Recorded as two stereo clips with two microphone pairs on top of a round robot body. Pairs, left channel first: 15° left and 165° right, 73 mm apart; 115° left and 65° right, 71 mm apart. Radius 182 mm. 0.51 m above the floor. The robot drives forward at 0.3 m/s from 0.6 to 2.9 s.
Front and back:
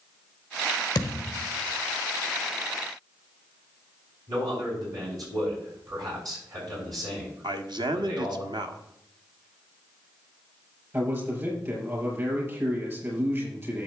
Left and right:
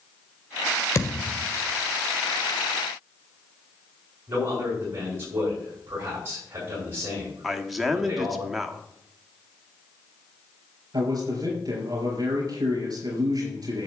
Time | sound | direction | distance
0.9 | a thud | 60° left | 1.8 m
4.3 | a man speaking | 130° right | 6.5 m
7.4 | a man speaking | 170° right | 1.3 m
10.9 | a man speaking | 105° right | 5 m